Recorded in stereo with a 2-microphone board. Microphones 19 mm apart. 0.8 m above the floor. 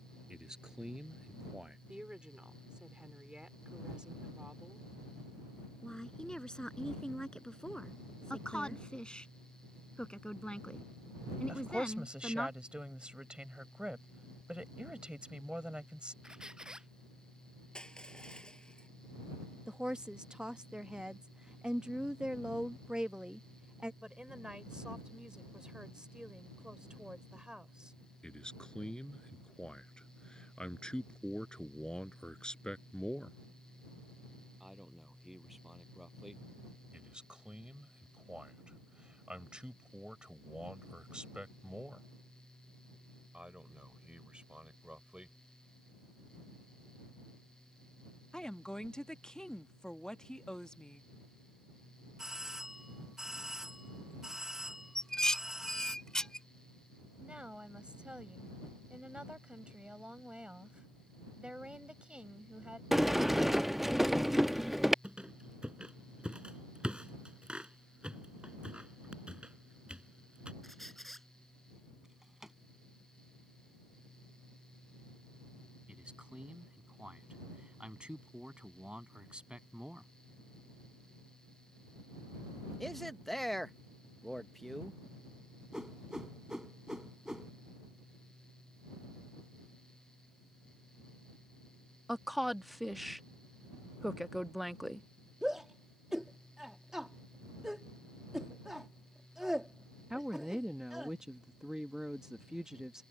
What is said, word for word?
It is clean and quiet. The original, said Henriette, caressing the bauble. Why, he never saw anything like it before. A codfish, Hook echoed blankly. And it was then, of course Missus Shad not... is doing this to retain her grip, but it irritates me more than I can... St- the horses tossed their heads and drew their load bravely. At... But in the night, soft music was heard stealing close towards the house. It is clean and quiet. I'm too poor to want or expect more. I don't know, he responded gruffly. It is clean and quiet. I'm too poor to want or expect more. I don't know, he responded gruffly. I am going to the king for what he owes me. Now I must tell you, in another country a long way off, there reigned a king who had... It is clean and quiet. I'm too poor to want or expect more. Is it there? roared Pew. A codfish, Hook echoed blankly. How were they to know which of the three roads the fugitives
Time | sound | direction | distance
0.3 | a man speaking | 45° right (ahead or behind) | ?
1.9 | a woman speaking | 65° right (ahead or behind) | ?
5.8 | a woman speaking | 40° left (ahead or behind) | ?
8.3 | a woman speaking | 60° left (ahead or behind) | ?
11.5 | a woman speaking | 80° right | ?
16.2 | a squeak | 50° right (ahead or behind) | ?
17.8 | crushing | 50° left (ahead or behind) | ?
19.7 | a woman speaking | 55° right (ahead or behind) | ?
24.0 | a woman speaking | 60° right (ahead or behind) | ?
28.2 | a man speaking | 45° left (ahead or behind) | ?
34.6 | a man speaking | 20° right (ahead or behind) | ?
36.9 | a man speaking | 65° right (ahead or behind) | ?
43.3 | a man speaking | 80° right | ?
48.3 | a woman speaking | 40° left (ahead or behind) | ?
52.2 | a doorbell | 25° right (ahead or behind) | ?
55.0 | dishes clattering | 35° left (ahead or behind) | ?
57.2 | a woman speaking | 80° right | ?
62.9 | a sliding door | 10° right (ahead or behind) | ?
65.0 | a squeak | 70° right (ahead or behind) | ?
70.6 | a squeak | 5° left (ahead or behind) | ?
72.0 | a drawer | 30° right (ahead or behind) | ?
75.9 | a man speaking | 85° right | ?
82.8 | a man speaking | 15° left (ahead or behind) | ?
85.7 | a whoosh | 40° right (ahead or behind) | ?
92.1 | a woman speaking | 10° right (ahead or behind) | ?
95.4 | a shout | 30° right (ahead or behind) | ?
100.1 | a woman speaking | 40° right (ahead or behind) | ?